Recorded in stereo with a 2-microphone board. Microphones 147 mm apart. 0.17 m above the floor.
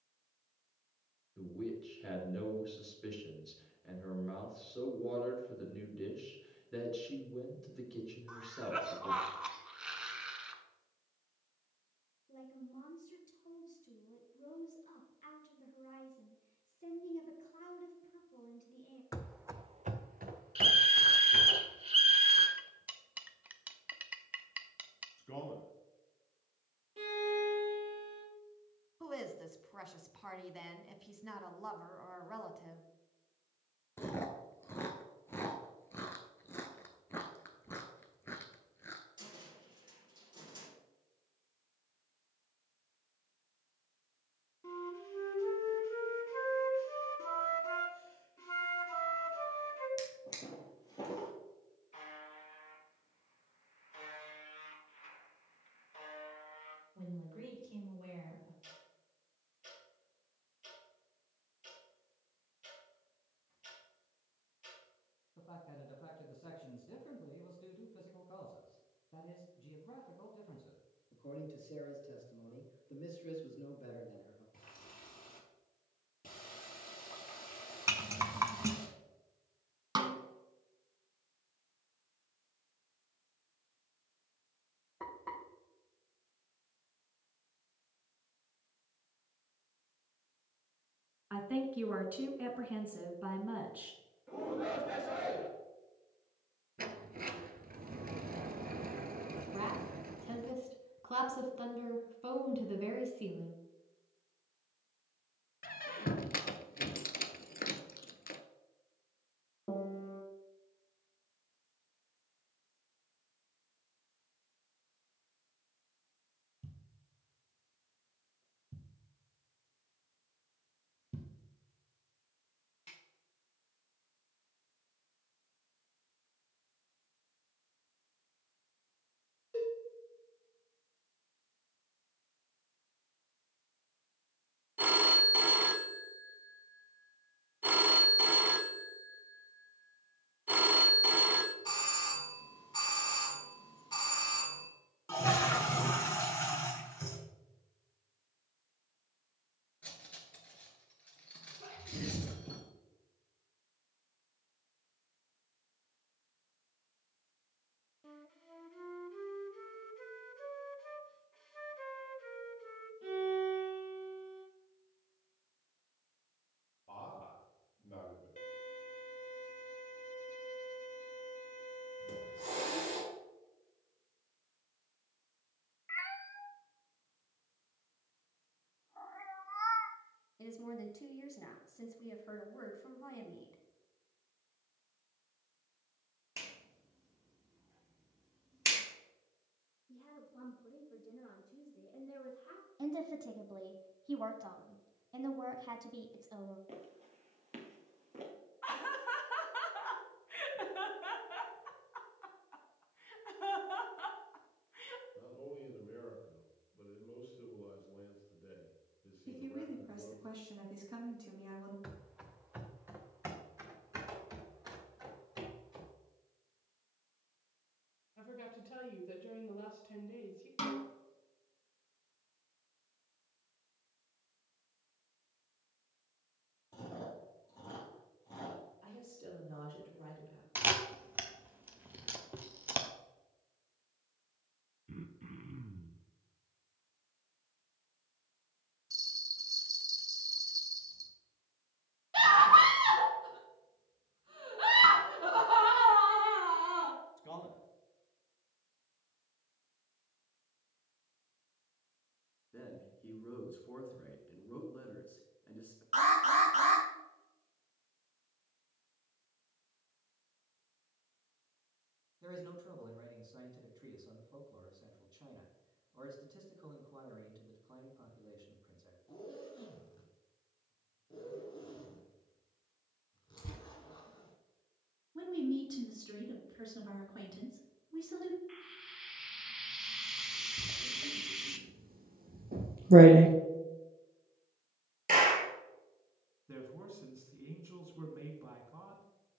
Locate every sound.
1.4 s a man speaking: centre (ahead or behind), 3.5 m
8.3 s a cough: 5° right (ahead or behind), 1.5 m
12.3 s a woman speaking: 55° left (ahead or behind), 2.5 m
19.1 s running footsteps: 25° left (ahead or behind), 0.6 m; by 21.6 s 85° right, 2.5 m
20.6 s a scream: 45° right (ahead or behind), 2.0 m
22.6 s cutlery clinking: 10° right (ahead or behind), 0.6 m
25.2 s a man speaking: 20° left (ahead or behind), 1.1 m
27.0 s a violin: 45° right (ahead or behind), 3 m
29.0 s a woman speaking: 5° right (ahead or behind), 1.1 m
34.0 s chewing: 15° left (ahead or behind), 1.0 m
39.2 s a cupboard door: 30° right (ahead or behind), 3 m
44.6 s a flute: 20° left (ahead or behind), 2 m
50.0 s a drawer: 25° left (ahead or behind), 1.8 m
51.9 s a buzzer: 55° left (ahead or behind), 3 m
57.0 s a woman speaking: 60° right (ahead or behind), 4 m
58.6 s ticking: 60° right (ahead or behind), 3 m
65.4 s a man speaking: 35° left (ahead or behind), 1.3 m
71.1 s a man speaking: 60° left (ahead or behind), 3 m
74.5 s a running tap: 75° left (ahead or behind), 2.5 m
77.9 s a rattle: 20° right (ahead or behind), 0.9 m
80.0 s a snare drum: 30° right (ahead or behind), 1.0 m
85.0 s frying: 10° left (ahead or behind), 3.5 m
91.3 s a woman speaking: 10° right (ahead or behind), 2 m
94.3 s a shout: 5° right (ahead or behind), 3 m
96.8 s a sliding door: 75° right (ahead or behind), 0.6 m
99.5 s a woman speaking: 45° right (ahead or behind), 1.7 m
105.6 s a squeak: 75° left (ahead or behind), 0.5 m
109.7 s a piano: 30° left (ahead or behind), 1.6 m
116.6 s a thud: 45° right (ahead or behind), 1.7 m
122.9 s a snare drum: 45° left (ahead or behind), 4 m
129.5 s a cowbell: 15° left (ahead or behind), 4 m
134.8 s a phone ringing: 15° right (ahead or behind), 0.6 m
141.7 s a doorbell: 30° left (ahead or behind), 1.8 m
145.1 s a toilet flushing: 20° left (ahead or behind), 1.5 m
149.8 s cutlery clinking: 10° left (ahead or behind), 2.0 m
151.6 s a sneeze: 65° right (ahead or behind), 3.5 m
158.0 s a flute: 5° left (ahead or behind), 0.7 m
163.0 s a violin: 45° right (ahead or behind), 4 m
166.9 s a man speaking: 55° left (ahead or behind), 4.5 m
168.4 s a violin: 55° left (ahead or behind), 0.7 m
172.0 s a hiss: 55° right (ahead or behind), 3 m
175.9 s a cat meowing: 20° left (ahead or behind), 0.6 m
180.4 s a woman speaking: 20° left (ahead or behind), 1.3 m
186.4 s a clap: 20° right (ahead or behind), 3 m
189.9 s a woman speaking: 20° left (ahead or behind), 5 m
192.8 s a woman speaking: 30° right (ahead or behind), 1.1 m
196.7 s footsteps: 45° right (ahead or behind), 1.9 m; by 198.3 s 55° right (ahead or behind), 3 m
198.6 s laughter: 15° left (ahead or behind), 1.4 m
205.2 s a man speaking: 15° left (ahead or behind), 4.5 m
209.3 s a woman speaking: 30° right (ahead or behind), 3 m
211.8 s running footsteps: centre (ahead or behind), 1.1 m; by 215.9 s 30° right (ahead or behind), 3 m
218.2 s a woman speaking: 75° left (ahead or behind), 3.5 m
220.6 s a snare drum: 45° left (ahead or behind), 2 m
226.7 s chewing: 25° left (ahead or behind), 4 m
228.8 s a woman speaking: 75° right (ahead or behind), 4.5 m
230.6 s a camera shutter: 15° right (ahead or behind), 0.9 m
234.9 s throat clearing: 60° right (ahead or behind), 0.8 m
238.9 s a bell: 25° right (ahead or behind), 0.9 m
242.1 s a scream: 35° right (ahead or behind), 1.7 m
247.2 s a man speaking: 25° left (ahead or behind), 1.6 m
252.5 s a man speaking: 10° left (ahead or behind), 2 m
255.9 s an alarm: 50° right (ahead or behind), 3.5 m
262.2 s a man speaking: 30° right (ahead or behind), 2.0 m
269.1 s a zipper: 30° left (ahead or behind), 1.3 m
273.4 s tearing paper: 75° left (ahead or behind), 2.5 m
275.1 s a woman speaking: 30° right (ahead or behind), 3 m
278.5 s frying: 5° right (ahead or behind), 0.9 m
280.6 s writing: 85° right, 1.2 m
285.1 s a clap: 70° right (ahead or behind), 2.5 m
286.5 s a man speaking: 20° right (ahead or behind), 2 m